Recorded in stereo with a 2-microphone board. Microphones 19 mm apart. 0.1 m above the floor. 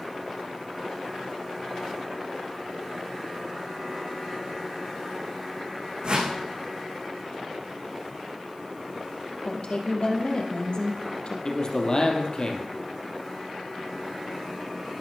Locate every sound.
6.0 s a whoosh: 50° right (ahead or behind), 4 m
9.4 s a woman speaking: 55° left (ahead or behind), 3 m
11.4 s a man speaking: 40° left (ahead or behind), 2.5 m